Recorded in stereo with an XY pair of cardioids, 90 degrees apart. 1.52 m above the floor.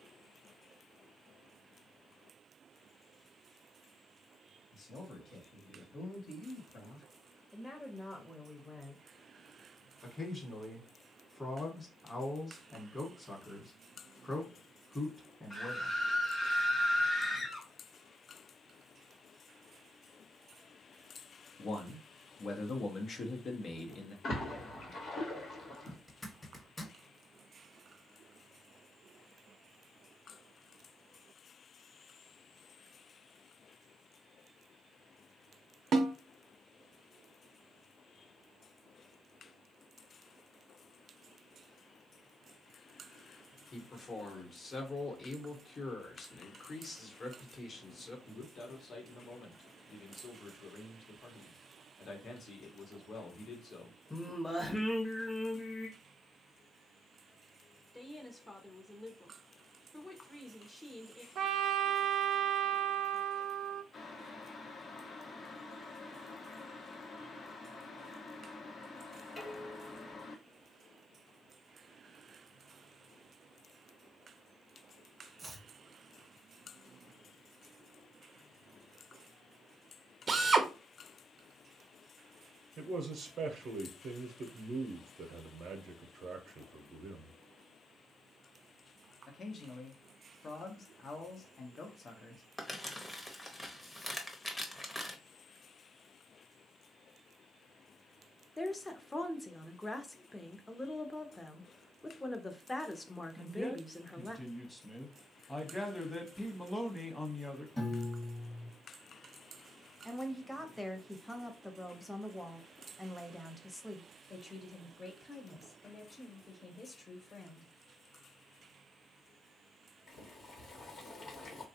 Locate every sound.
4.7 s a man speaking: 65° left, 1.4 m
7.5 s a woman speaking: 15° left, 0.9 m
10.0 s a man speaking: 15° left, 1.2 m
15.5 s a scream: 30° left, 1.4 m
21.6 s a man speaking: 55° left, 0.8 m
24.2 s a splash: 60° left, 1.2 m
26.1 s a zipper: 20° left, 1.4 m
35.9 s a snare drum: 65° right, 0.6 m
43.7 s a man speaking: 40° left, 1.2 m
48.3 s a man speaking: 55° left, 1.1 m
54.1 s singing: 15° left, 0.9 m
57.9 s a woman speaking: 15° left, 0.8 m
61.4 s a trumpet: 70° right, 0.5 m
63.9 s boiling: 50° left, 1.0 m
69.4 s dishes clattering: 20° left, 1.5 m
75.4 s chopping: 25° right, 0.6 m
80.3 s a drill: 40° right, 0.6 m
82.8 s a man speaking: 65° right, 0.7 m
89.3 s a man speaking: 45° left, 0.9 m
92.6 s crumpling: 10° left, 0.9 m
98.6 s a woman speaking: 15° left, 0.8 m
103.4 s a man speaking: 10° left, 1.1 m
107.8 s a piano: 25° left, 1.4 m
110.0 s a woman speaking: 5° left, 0.9 m
114.3 s a woman speaking: 40° left, 1.2 m
120.1 s boiling: 55° left, 1.2 m